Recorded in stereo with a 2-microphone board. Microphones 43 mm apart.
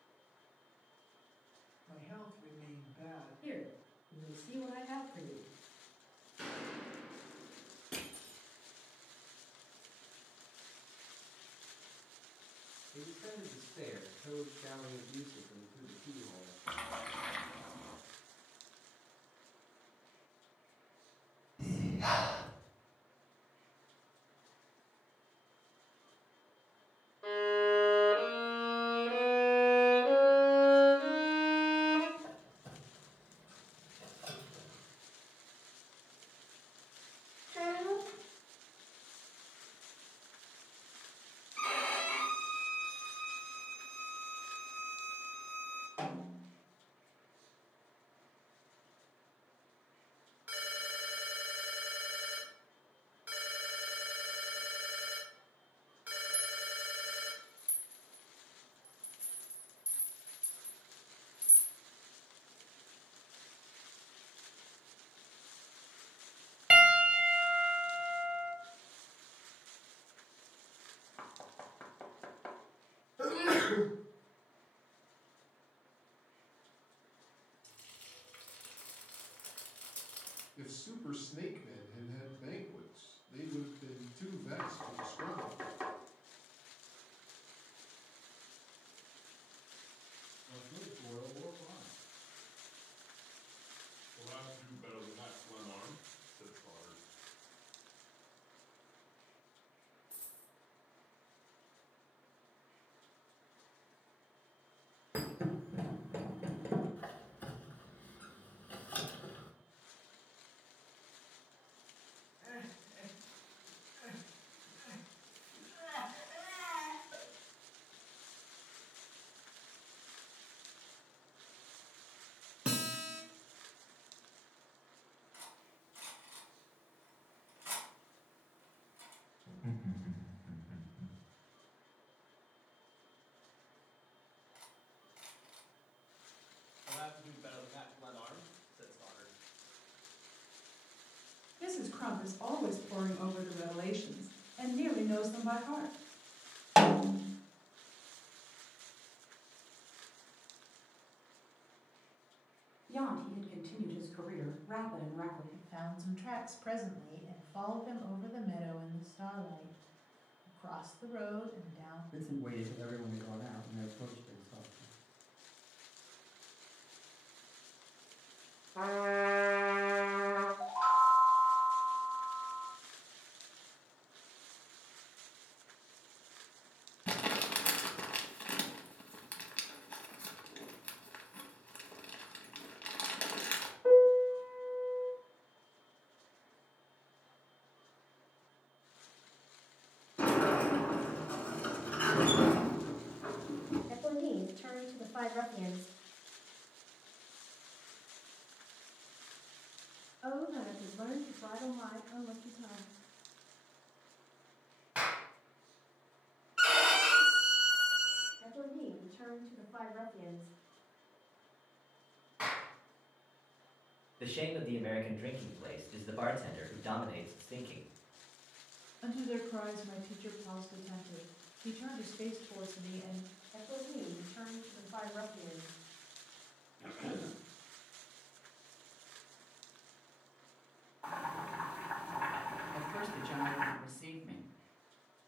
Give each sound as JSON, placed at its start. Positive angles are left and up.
{"t": 1.9, "sound": "a woman speaking", "side_deg": 30, "distance_m": 1.7}
{"t": 3.4, "sound": "a woman speaking", "side_deg": 45, "distance_m": 1.3}
{"t": 6.4, "sound": "a gunshot", "side_deg": -10, "distance_m": 2.0}
{"t": 7.9, "sound": "crushing", "side_deg": 10, "distance_m": 1.4}
{"t": 12.9, "sound": "a man speaking", "side_deg": 5, "distance_m": 1.2}
{"t": 16.7, "sound": "a splash", "side_deg": 15, "distance_m": 0.6}
{"t": 21.6, "sound": "breathing", "side_deg": 5, "distance_m": 1.3}
{"t": 27.2, "sound": "a violin", "side_deg": 15, "distance_m": 1.6}
{"t": 32.2, "sound": "a squeak", "side_deg": -60, "distance_m": 2.0}
{"t": 37.5, "sound": "a child speaking", "side_deg": -45, "distance_m": 2.0}
{"t": 41.6, "sound": "a violin", "side_deg": 30, "distance_m": 0.9}
{"t": 46.0, "sound": "a snare drum", "side_deg": -55, "distance_m": 1.6}
{"t": 50.5, "sound": "a ringtone", "side_deg": -45, "distance_m": 1.3}
{"t": 56.3, "sound": "a rattle", "side_deg": -20, "distance_m": 1.0}
{"t": 66.7, "sound": "a piano", "side_deg": -25, "distance_m": 0.6}
{"t": 71.2, "sound": "knocking", "side_deg": 25, "distance_m": 0.7}
{"t": 73.2, "sound": "a sneeze", "side_deg": -5, "distance_m": 1.6}
{"t": 77.6, "sound": "frying", "side_deg": 30, "distance_m": 1.1}
{"t": 80.6, "sound": "a man speaking", "side_deg": 15, "distance_m": 1.3}
{"t": 84.6, "sound": "knocking", "side_deg": -35, "distance_m": 1.4}
{"t": 90.5, "sound": "a man speaking", "side_deg": -15, "distance_m": 1.8}
{"t": 94.2, "sound": "a man speaking", "side_deg": -10, "distance_m": 1.8}
{"t": 100.1, "sound": "a dropped coin", "side_deg": 25, "distance_m": 1.0}
{"t": 105.1, "sound": "a thud", "side_deg": -75, "distance_m": 1.4}
{"t": 107.0, "sound": "a squeak", "side_deg": 45, "distance_m": 0.8}
{"t": 112.4, "sound": "crying", "side_deg": 15, "distance_m": 1.8}
{"t": 117.1, "sound": "a cowbell", "side_deg": -45, "distance_m": 2.5}
{"t": 122.7, "sound": "a guitar", "side_deg": -25, "distance_m": 0.9}
{"t": 125.3, "sound": "cutlery clinking", "side_deg": -65, "distance_m": 1.5}
{"t": 129.5, "sound": "laughter", "side_deg": -5, "distance_m": 1.0}
{"t": 134.6, "sound": "cutlery clinking", "side_deg": -25, "distance_m": 0.7}
{"t": 136.9, "sound": "a man speaking", "side_deg": 25, "distance_m": 1.2}
{"t": 141.6, "sound": "a woman speaking", "side_deg": 5, "distance_m": 1.3}
{"t": 146.8, "sound": "a snare drum", "side_deg": -10, "distance_m": 0.6}
{"t": 152.9, "sound": "a woman speaking", "side_deg": 30, "distance_m": 1.1}
{"t": 155.5, "sound": "a woman speaking", "side_deg": -15, "distance_m": 1.0}
{"t": 162.1, "sound": "a man speaking", "side_deg": 5, "distance_m": 1.0}
{"t": 168.8, "sound": "a trumpet", "side_deg": -25, "distance_m": 1.8}
{"t": 170.6, "sound": "a chime", "side_deg": -35, "distance_m": 1.8}
{"t": 177.1, "sound": "crumpling", "side_deg": 40, "distance_m": 0.7}
{"t": 183.8, "sound": "a piano", "side_deg": -40, "distance_m": 1.7}
{"t": 190.2, "sound": "a sliding door", "side_deg": 40, "distance_m": 0.8}
{"t": 193.9, "sound": "a woman speaking", "side_deg": 0, "distance_m": 1.0}
{"t": 200.2, "sound": "a woman speaking", "side_deg": -20, "distance_m": 1.4}
{"t": 204.9, "sound": "a clap", "side_deg": -35, "distance_m": 0.9}
{"t": 206.6, "sound": "a violin", "side_deg": -15, "distance_m": 0.8}
{"t": 208.4, "sound": "a woman speaking", "side_deg": -15, "distance_m": 2.5}
{"t": 212.4, "sound": "a clap", "side_deg": -25, "distance_m": 2.0}
{"t": 214.2, "sound": "a man speaking", "side_deg": -35, "distance_m": 1.8}
{"t": 219.0, "sound": "a woman speaking", "side_deg": 20, "distance_m": 1.1}
{"t": 223.5, "sound": "a woman speaking", "side_deg": 35, "distance_m": 1.2}
{"t": 226.8, "sound": "a cough", "side_deg": 5, "distance_m": 1.1}
{"t": 231.0, "sound": "boiling", "side_deg": -35, "distance_m": 1.8}
{"t": 232.7, "sound": "a woman speaking", "side_deg": 10, "distance_m": 1.2}